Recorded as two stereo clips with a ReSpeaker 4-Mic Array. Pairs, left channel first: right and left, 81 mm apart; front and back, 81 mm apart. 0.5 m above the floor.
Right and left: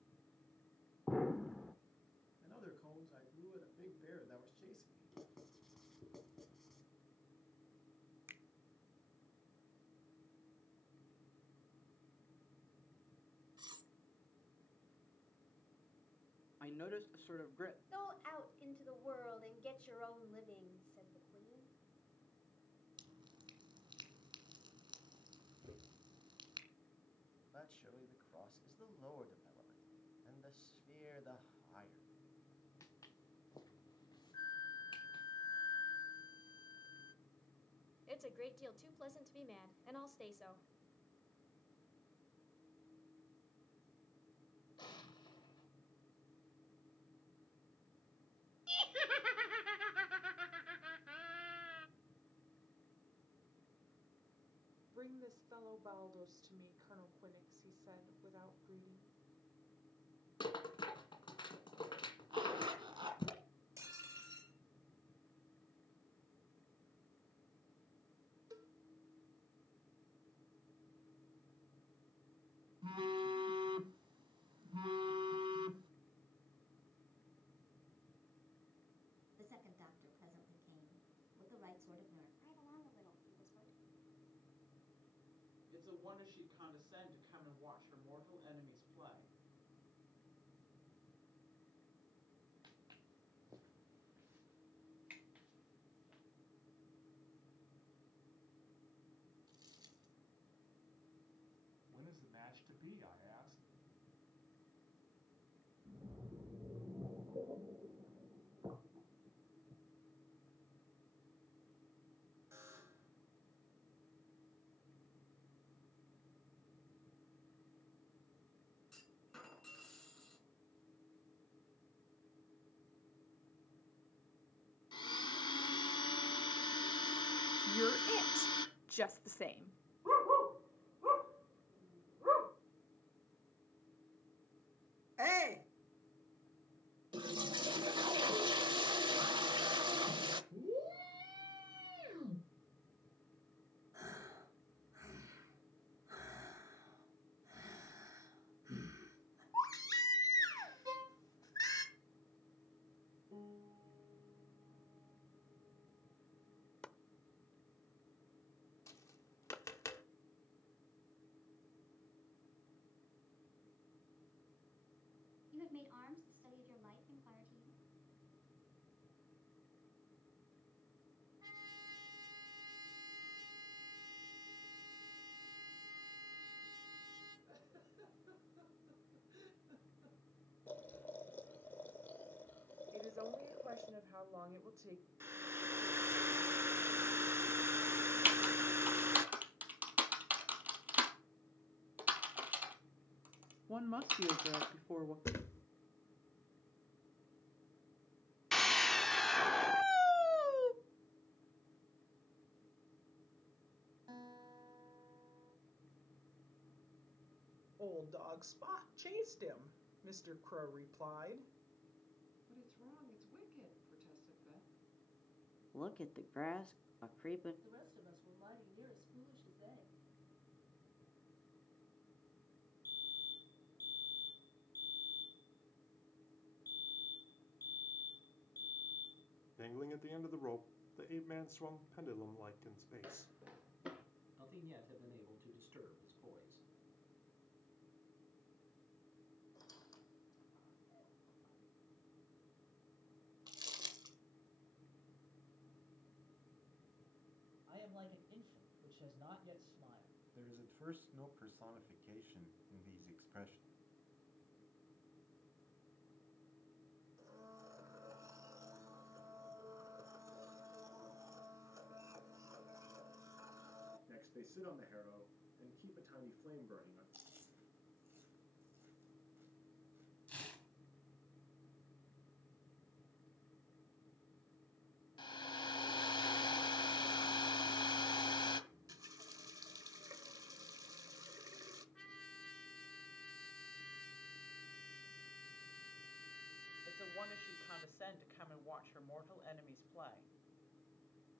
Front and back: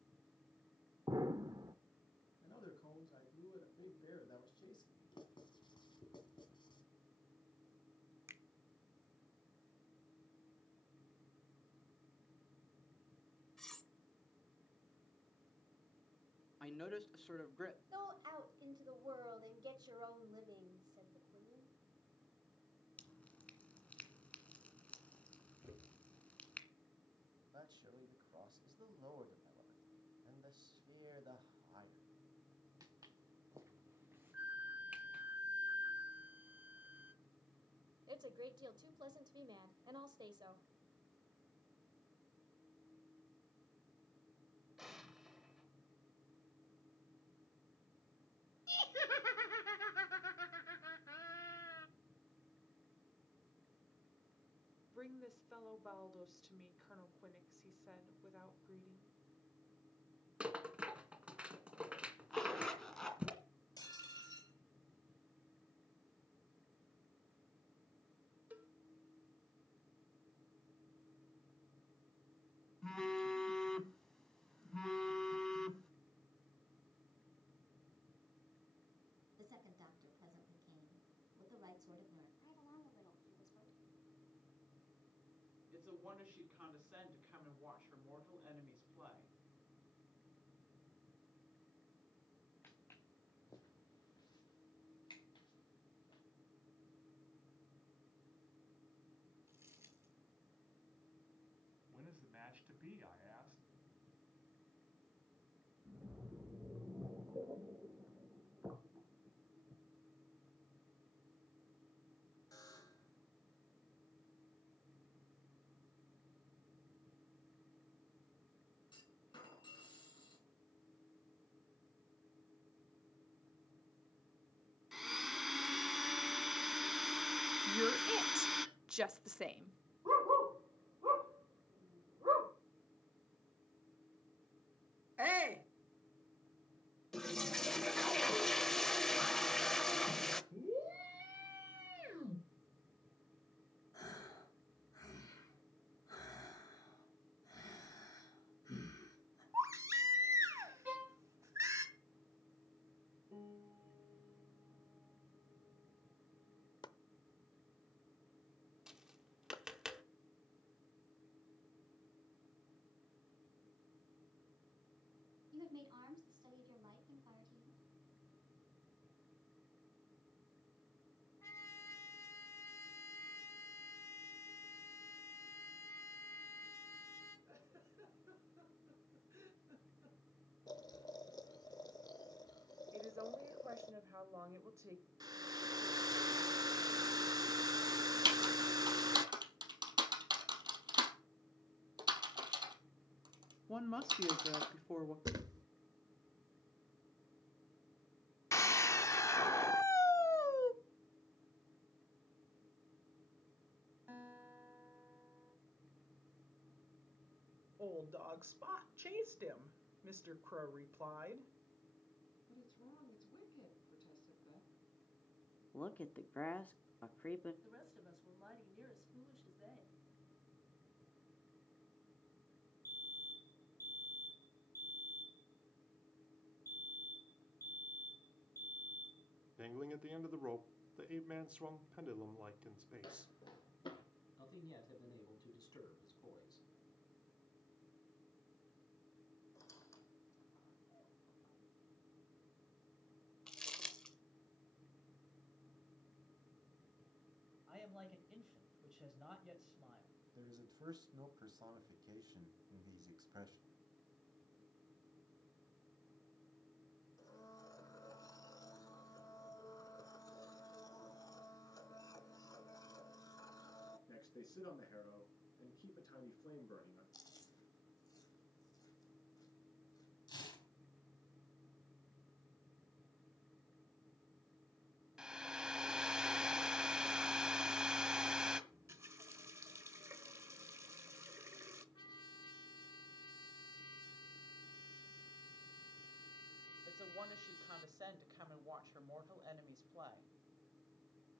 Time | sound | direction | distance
1.1 | an explosion | straight behind | 0.9 m
2.4 | a man speaking | 10° right | 3 m
5.1 | writing | 5° right | 2.5 m
8.3 | a finger snap | 140° left | 0.7 m
13.6 | cutlery clinking | 85° left | 1.1 m
16.6 | a man speaking | 80° right | 1.2 m
17.9 | a woman speaking | 165° right | 2.5 m
23.0 | dripping | 75° left | 1.8 m
25.6 | a thud | 120° left | 6.5 m
27.5 | a man speaking | 170° right | 2.5 m
32.8 | footsteps | 140° right | 2 m
34.3 | a flute | 115° right | 0.7 m
38.1 | a woman speaking | straight behind | 1.9 m
44.8 | an explosion | 95° right | 2 m
48.7 | laughter | 20° left | 1.0 m
54.9 | a woman speaking | 90° left | 2.0 m
60.4 | a rattle | 105° right | 2.0 m
62.3 | a zipper | 85° left | 3.5 m
63.8 | dishes clattering | 35° left | 7 m
68.5 | a cowbell | 115° left | 1.5 m
72.8 | a phone buzzing | 85° left | 1.0 m
79.4 | a woman speaking | 145° left | 4.5 m
82.4 | a woman speaking | 35° right | 4.5 m
85.7 | a woman speaking | 105° left | 6 m
92.6 | footsteps | 60° left | 3 m
99.5 | crumpling | 125° left | 6.5 m
101.9 | a man speaking | 110° left | 4 m
105.8 | a splash | 110° left | 3.5 m
112.5 | a buzzer | 35° left | 3.5 m
118.9 | a clunk | 5° right | 5 m
124.9 | a blender | 90° right | 1.0 m
127.7 | a woman speaking | 110° right | 0.7 m
130.1 | a dog barking | 150° left | 5 m
135.2 | a shout | 125° left | 1.0 m
137.1 | a toilet flushing | 85° left | 0.9 m
140.5 | a scream | 110° left | 6 m
143.9 | a gasp | 40° left | 6.5 m
149.5 | a baby crying | 130° right | 2.5 m
150.8 | a violin | 115° left | 2.5 m
153.3 | a piano | 120° left | 5.5 m
156.8 | chopping | 10° right | 0.7 m
158.9 | tapping | 100° right | 1.4 m
165.5 | a woman speaking | 160° left | 4 m
171.4 | a trumpet | 55° left | 2.5 m
177.5 | a giggle | 125° left | 5.5 m
180.7 | boiling | 25° right | 0.9 m
182.9 | a woman speaking | 135° left | 2.5 m
185.2 | a hair dryer | 150° left | 1.2 m
188.2 | typing on a keyboard | 160° left | 2 m
193.7 | a woman speaking | 70° left | 1.1 m
195.2 | a thud | 145° right | 0.9 m
198.5 | a scream | 5° right | 0.9 m
204.1 | a guitar | 115° left | 2 m
207.8 | a woman speaking | 125° left | 1.9 m
212.5 | a woman speaking | 15° left | 5 m
215.7 | a man speaking | 30° right | 0.7 m
217.6 | a woman speaking | 95° left | 3.5 m
222.8 | a fire alarm | 40° left | 3 m
229.6 | a man speaking | 120° right | 1.3 m
233.0 | footsteps | 25° left | 5 m
234.4 | a man speaking | 30° left | 5 m
239.6 | a squeak | 50° right | 3.5 m
243.5 | crumpling | 80° left | 2 m
247.7 | a man speaking | 100° left | 2 m
250.3 | a man speaking | 155° left | 2.5 m
257.2 | a blender | 40° left | 1.3 m
264.1 | a man speaking | 35° left | 6.5 m
267.1 | chewing | 30° left | 2.5 m
270.3 | tearing paper | 20° right | 4 m
275.2 | a hair dryer | 100° right | 1.5 m
278.7 | a running tap | 130° left | 1.2 m
281.9 | a trumpet | 10° right | 1.0 m
286.9 | a woman speaking | 150° right | 1.9 m